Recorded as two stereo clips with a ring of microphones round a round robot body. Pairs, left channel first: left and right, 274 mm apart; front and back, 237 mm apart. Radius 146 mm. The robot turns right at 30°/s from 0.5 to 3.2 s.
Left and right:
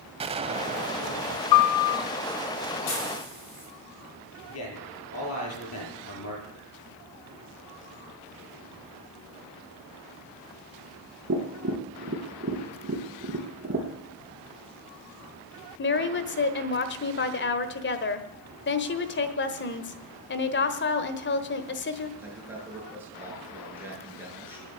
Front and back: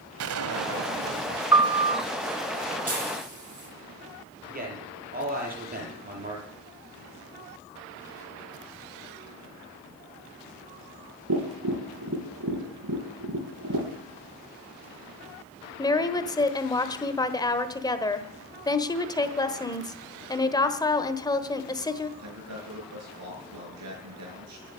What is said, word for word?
Again, all eyes were bent on Mark. Mary would sit and watch me by the hour together. Then she would take lessons, and a docile, intelligent, assiduous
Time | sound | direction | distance
0.2 | a gunshot | 160° right | 0.9 m
1.5 | a piano | 105° left | 0.6 m
2.9 | dishes clattering | 125° left | 7.5 m
4.5 | a man speaking | 130° left | 8 m
11.3 | tapping | 150° right | 3.5 m
15.8 | a woman speaking | 65° left | 1.3 m
22.2 | a man speaking | 175° right | 7 m